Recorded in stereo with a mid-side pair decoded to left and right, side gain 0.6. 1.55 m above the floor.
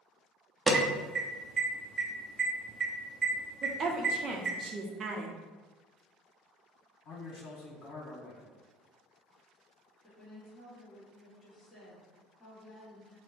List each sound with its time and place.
0.7 s an alarm: 30° right, 0.6 m
3.6 s a woman speaking: 45° right, 0.6 m
7.0 s a man speaking: 60° left, 1.1 m
10.0 s a woman speaking: 25° left, 1.2 m